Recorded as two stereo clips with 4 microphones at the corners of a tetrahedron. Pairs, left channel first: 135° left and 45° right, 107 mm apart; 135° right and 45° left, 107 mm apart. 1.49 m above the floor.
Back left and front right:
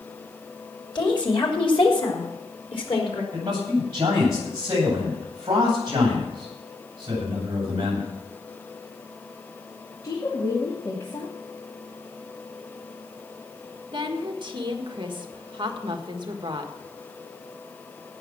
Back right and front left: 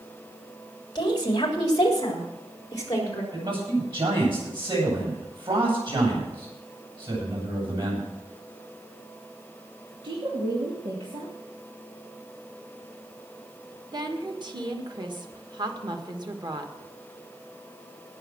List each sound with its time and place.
0.9 s a woman speaking: straight behind, 3 m; by 3.2 s 170° left, 4 m
3.3 s a man speaking: 5° left, 8 m
10.0 s a woman speaking: 80° left, 2.5 m
13.9 s a woman speaking: straight ahead, 1.6 m